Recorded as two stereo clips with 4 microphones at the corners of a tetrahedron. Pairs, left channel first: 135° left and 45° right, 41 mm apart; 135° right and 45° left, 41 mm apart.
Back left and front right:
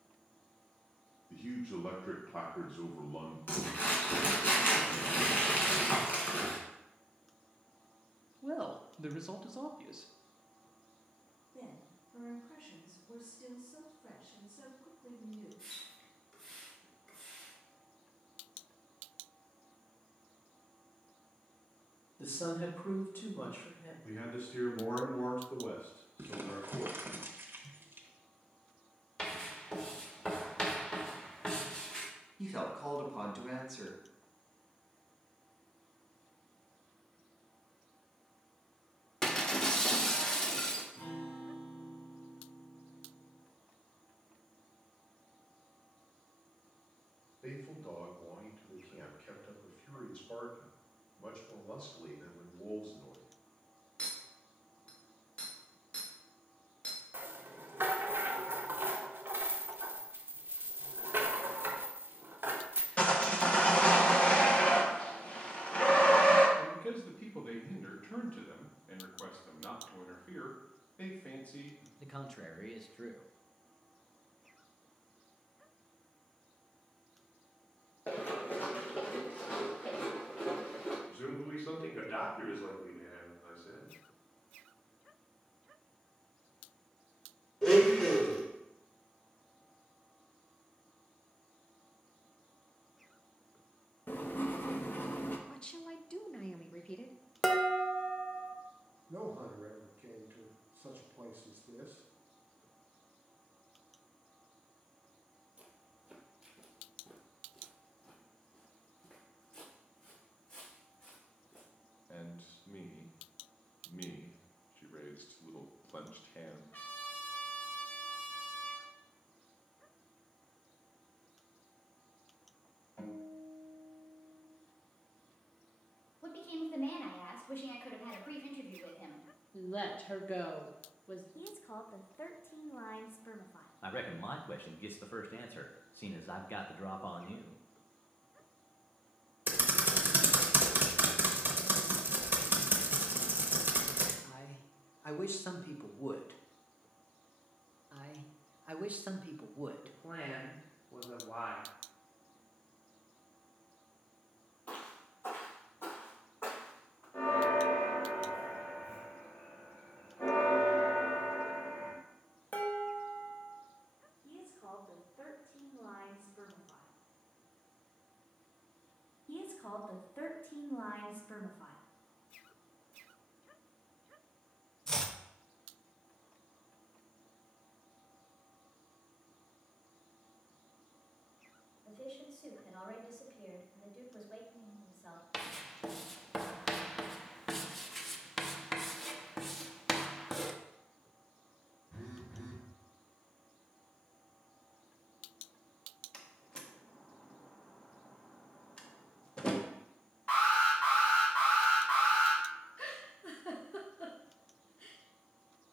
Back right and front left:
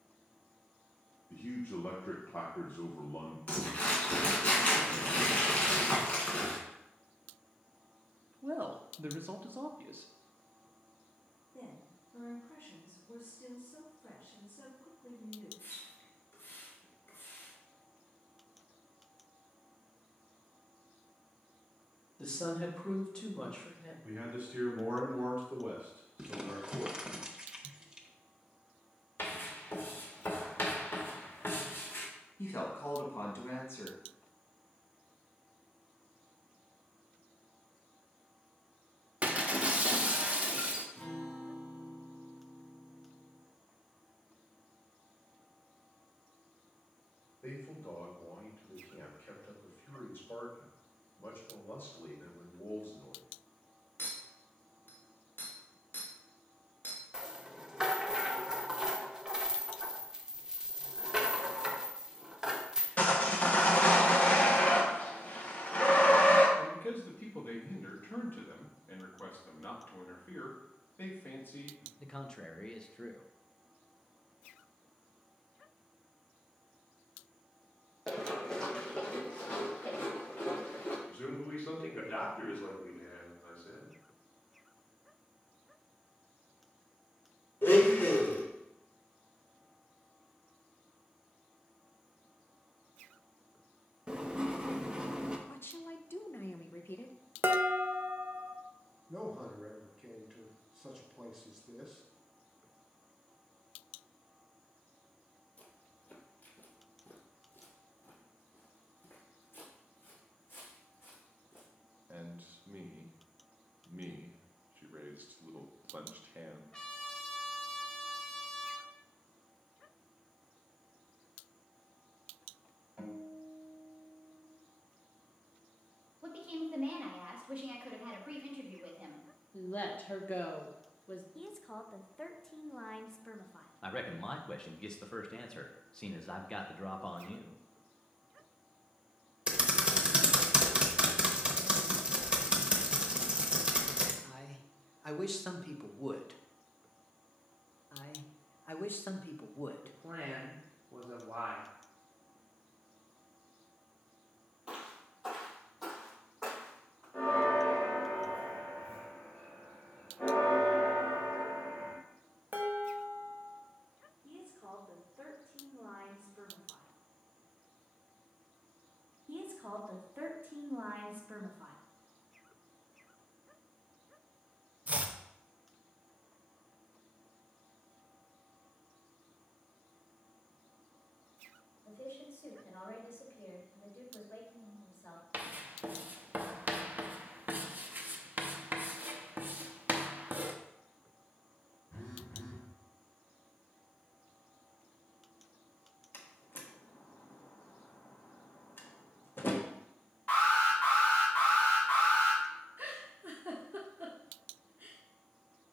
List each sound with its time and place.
1.3 s a man speaking: 175° right, 1.0 m
3.5 s crumpling: 170° left, 2.5 m
8.4 s a woman speaking: 25° left, 0.6 m
11.5 s a woman speaking: straight behind, 2.5 m
15.6 s a splash: 155° right, 2.5 m
22.2 s a woman speaking: 160° left, 1.6 m
24.0 s a man speaking: 100° left, 2.5 m
26.2 s crumpling: 25° right, 0.8 m
29.2 s writing: 160° right, 1.7 m
32.4 s a woman speaking: 135° right, 1.8 m
39.2 s breaking glass: 70° left, 0.8 m
41.0 s a guitar: 155° left, 1.6 m
47.4 s a man speaking: 165° right, 3.5 m
54.0 s a clink: 170° right, 1.5 m
57.1 s a rattle: 30° right, 0.7 m
63.0 s sawing: straight behind, 1.1 m
66.6 s a man speaking: 170° right, 1.6 m
72.0 s a man speaking: 160° right, 0.6 m
78.1 s running footsteps: 145° left, 1.9 m; by 81.0 s 175° right, 4 m
81.1 s a man speaking: 170° left, 3 m
87.6 s a blender: 155° right, 1.5 m
94.1 s writing: 115° left, 0.7 m
95.5 s a woman speaking: 160° right, 0.7 m
97.4 s dishes clattering: 50° left, 0.5 m
99.1 s a man speaking: 30° right, 1.1 m
105.6 s footsteps: 90° right, 1.4 m; by 111.7 s 170° right, 4 m
112.1 s a man speaking: 95° left, 0.8 m
116.7 s a trumpet: 155° left, 1.3 m
123.0 s a guitar: 115° left, 3.5 m
126.2 s a woman speaking: 105° left, 1.5 m
129.5 s a woman speaking: 175° right, 1.2 m
131.3 s a woman speaking: 150° left, 0.8 m
133.8 s a man speaking: 155° left, 0.6 m
139.5 s typing on a keyboard: 20° right, 0.8 m
144.2 s a man speaking: 140° left, 0.8 m
147.9 s a man speaking: 95° right, 0.7 m
149.8 s a man speaking: 75° left, 0.9 m
154.7 s footsteps: 105° left, 1.9 m; by 157.0 s 145° left, 5 m
157.1 s a bell: 165° left, 1.8 m
162.5 s dishes clattering: 90° left, 1.0 m
164.2 s a woman speaking: 115° left, 3.5 m
169.3 s a woman speaking: 95° left, 1.4 m
174.9 s chopping: 70° left, 0.5 m
181.8 s a woman speaking: 150° right, 2 m
185.3 s writing: 50° left, 0.6 m
191.9 s a phone buzzing: 155° right, 3.5 m
196.1 s a door slam: 160° right, 0.9 m
200.3 s an alarm: 175° left, 2 m
202.8 s a giggle: 85° left, 1.3 m